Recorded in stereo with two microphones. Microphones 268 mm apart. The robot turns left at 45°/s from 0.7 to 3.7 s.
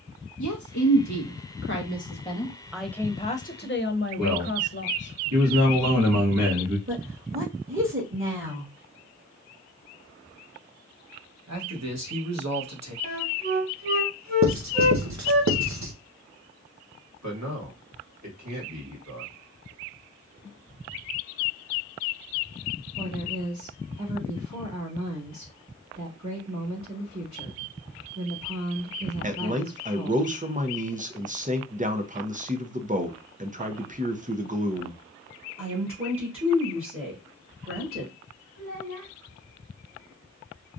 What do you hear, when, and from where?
0.4 s a woman speaking: 85° left, 1.4 m; by 2.5 s 5° left (ahead or behind), 1.4 m
2.7 s a woman speaking: 175° right, 0.7 m; by 5.2 s 140° left, 0.7 m
4.2 s a man speaking: 80° right, 2.0 m
6.9 s a woman speaking: 45° right (ahead or behind), 1.7 m
11.5 s a man speaking: 65° right (ahead or behind), 1.2 m
13.0 s a flute: 35° right (ahead or behind), 1.5 m
14.4 s writing: 70° right (ahead or behind), 0.7 m
17.2 s a man speaking: 75° right (ahead or behind), 2 m
23.0 s a woman speaking: 85° right, 2.5 m
29.2 s a man speaking: 25° right (ahead or behind), 0.7 m
35.6 s a woman speaking: 45° right (ahead or behind), 1.5 m
38.6 s a child speaking: 85° right, 2.5 m